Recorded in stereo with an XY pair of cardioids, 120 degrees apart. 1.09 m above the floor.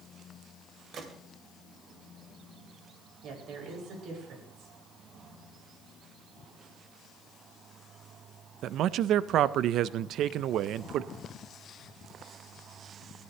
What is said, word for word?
Yet there is a difference. That much of their property has been taken away and put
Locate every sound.
0.9 s a gunshot: 55° right, 2.5 m
3.2 s a woman speaking: 70° right, 6.5 m
8.6 s a man speaking: 65° right, 0.5 m